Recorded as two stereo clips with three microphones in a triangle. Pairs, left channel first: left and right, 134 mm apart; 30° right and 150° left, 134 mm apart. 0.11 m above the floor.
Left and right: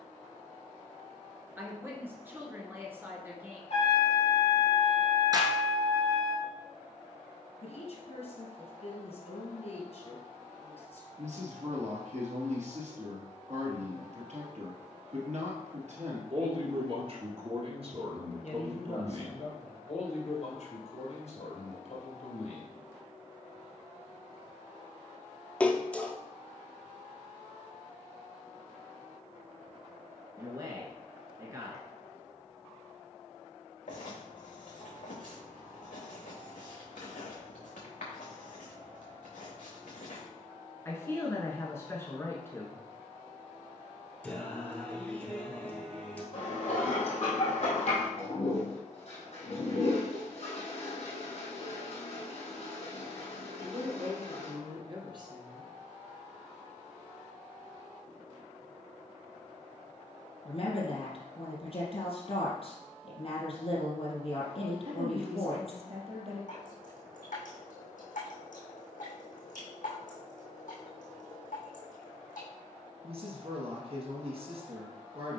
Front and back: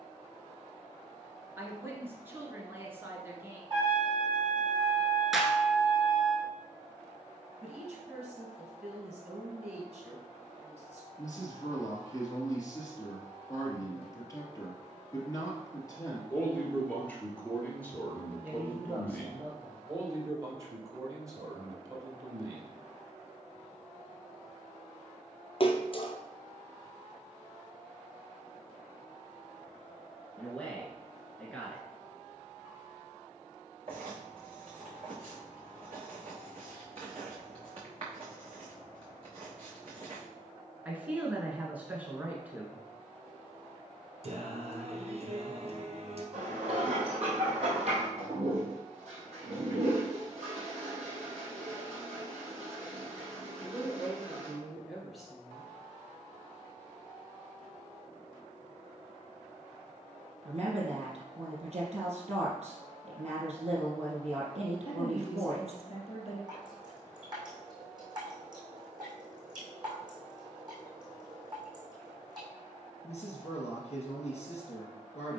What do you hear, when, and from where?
1.6 s a woman speaking: 150° right, 1.5 m
3.7 s a trumpet: 110° left, 3 m
5.3 s a clap: 125° right, 1.2 m
7.6 s a woman speaking: 75° left, 2.5 m
11.2 s a man speaking: 90° right, 2.5 m
16.3 s a man speaking: 105° right, 2 m
18.4 s a man speaking: 75° left, 2 m
19.9 s a man speaking: 90° left, 2.5 m
25.6 s a splash: 10° left, 0.8 m
30.4 s a man speaking: 95° right, 1.3 m
33.9 s writing: 105° left, 2.5 m
40.9 s a man speaking: 100° left, 1.1 m
44.2 s singing: 165° left, 1.5 m
46.3 s dishes clattering: 115° left, 2.5 m
48.2 s a toilet flushing: 120° left, 3.5 m
53.6 s a woman speaking: 125° right, 1.9 m
60.5 s a woman speaking: 125° left, 3.5 m
64.8 s a woman speaking: 60° right, 3.5 m
66.5 s dripping: 95° left, 3 m
73.0 s a man speaking: 60° right, 3 m